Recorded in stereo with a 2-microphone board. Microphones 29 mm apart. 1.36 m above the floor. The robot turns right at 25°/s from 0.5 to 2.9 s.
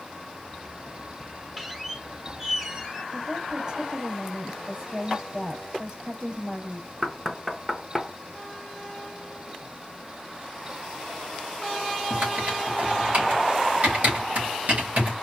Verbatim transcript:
The very typical moment a strange duck was crept into my reach.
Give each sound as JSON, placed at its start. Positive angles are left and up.
{"t": 1.6, "sound": "a squeak", "side_deg": -10, "distance_m": 0.9}
{"t": 3.1, "sound": "a woman speaking", "side_deg": -30, "distance_m": 3.0}
{"t": 7.0, "sound": "knocking", "side_deg": -5, "distance_m": 0.8}
{"t": 12.1, "sound": "typing on a keyboard", "side_deg": -65, "distance_m": 2.5}